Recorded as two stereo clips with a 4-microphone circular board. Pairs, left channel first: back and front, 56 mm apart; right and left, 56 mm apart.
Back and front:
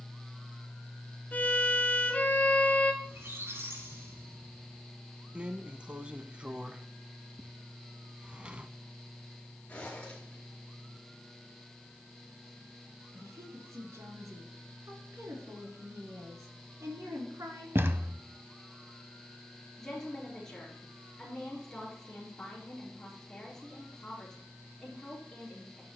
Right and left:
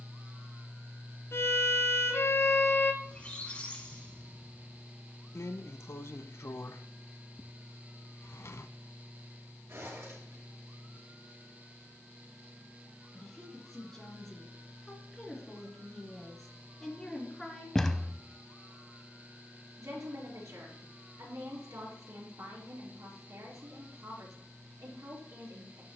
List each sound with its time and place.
1.3 s a violin: 115° right, 1.7 m
3.0 s a squeak: 25° right, 1.7 m
5.3 s a drawer: 65° right, 0.5 m
9.7 s a zipper: 115° left, 4.5 m
13.1 s a woman speaking: 5° right, 3 m
17.8 s a thud: 10° right, 0.6 m
19.8 s a woman speaking: 100° left, 4.5 m